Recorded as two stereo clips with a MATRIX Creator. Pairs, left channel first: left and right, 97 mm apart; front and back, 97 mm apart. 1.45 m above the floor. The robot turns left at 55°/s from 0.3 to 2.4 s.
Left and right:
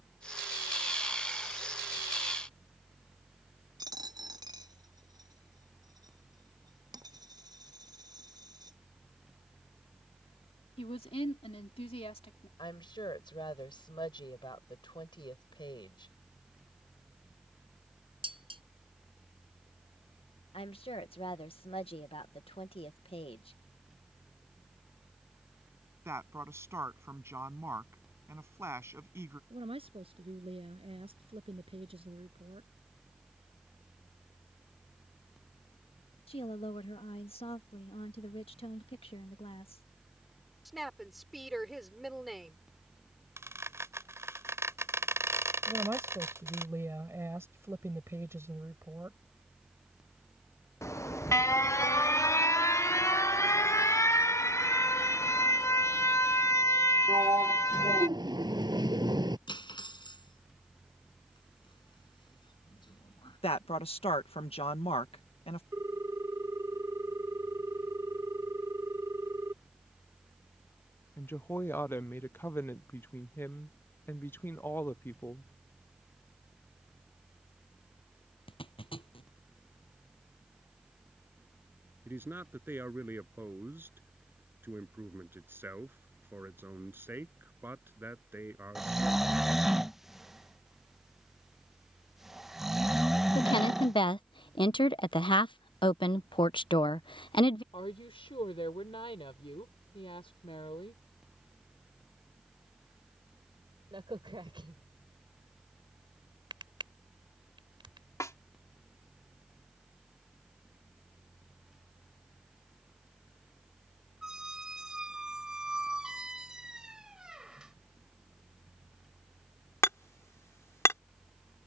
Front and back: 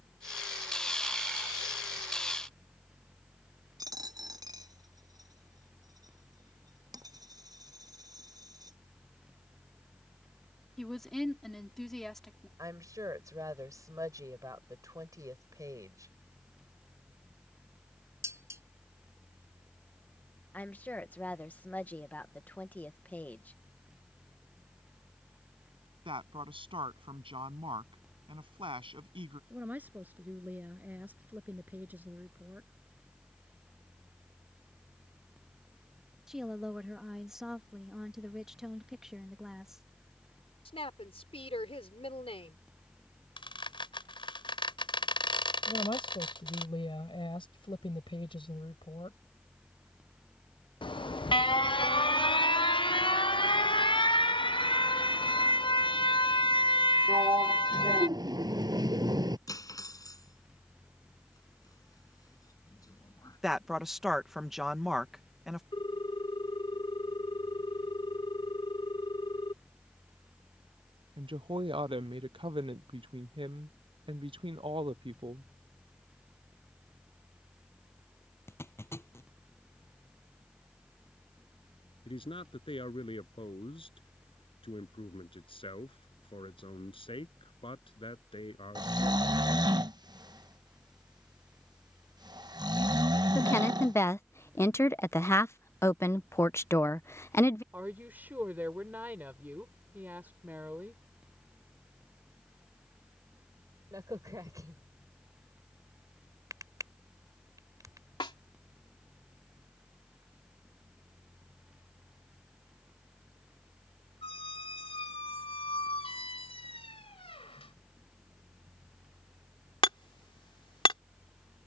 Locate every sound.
3.8 s a dropped coin: 135° right
10.8 s a woman speaking: 85° left
12.6 s a woman speaking: 125° left
18.2 s dishes clattering: 120° right
20.5 s a woman speaking: 75° left
26.1 s a man speaking: 155° right
29.5 s a woman speaking: 110° right
36.3 s a woman speaking: 95° left
40.6 s a woman speaking: straight ahead
43.4 s a squeak: 30° right
45.7 s a woman speaking: 25° right
50.8 s an alarm: 30° left
57.1 s a sliding door: 135° right
59.5 s cutlery clinking: 50° left
63.4 s a man speaking: 95° left
65.7 s a ringtone: 35° right
71.2 s a woman speaking: 155° left
78.5 s a zipper: 65° left
82.0 s a man speaking: 25° right
88.8 s snoring: 175° right
93.3 s a woman speaking: 60° left
97.7 s a woman speaking: 110° left
103.9 s a crack: 125° right
108.2 s a snare drum: 30° left
114.2 s a squeak: 10° right
119.8 s hammering: 30° left